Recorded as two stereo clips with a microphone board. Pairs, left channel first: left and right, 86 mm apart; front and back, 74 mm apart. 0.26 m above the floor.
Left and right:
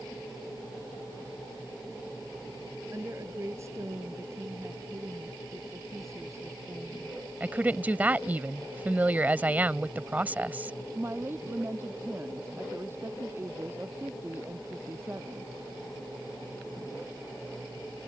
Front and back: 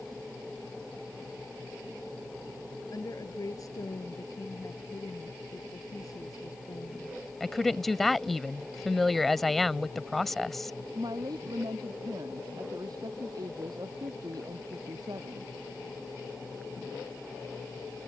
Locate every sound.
2.9 s a woman speaking: 35° right
7.4 s a woman speaking: 85° right
10.9 s a woman speaking: 150° right